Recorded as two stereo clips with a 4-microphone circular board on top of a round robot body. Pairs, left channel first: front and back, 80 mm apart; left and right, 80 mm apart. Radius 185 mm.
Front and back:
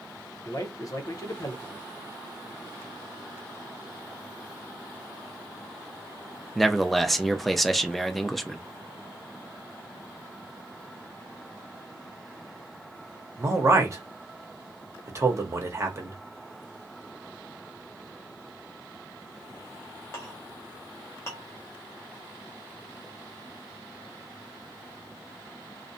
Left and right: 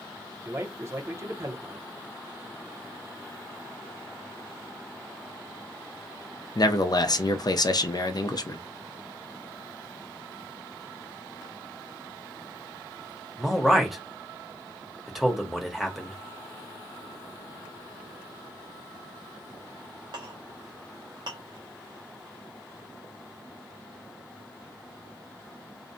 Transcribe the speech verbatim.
Your wife is likely to depend upon it. Nevertheless, in your place, I should marry the Englishman. I'm all right. I told them what had happened.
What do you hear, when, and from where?
0.5 s a man speaking: 40° right, 0.8 m
6.5 s a man speaking: 90° left, 0.6 m
13.4 s a man speaking: 175° right, 1.1 m
20.1 s a clink: 55° right, 0.6 m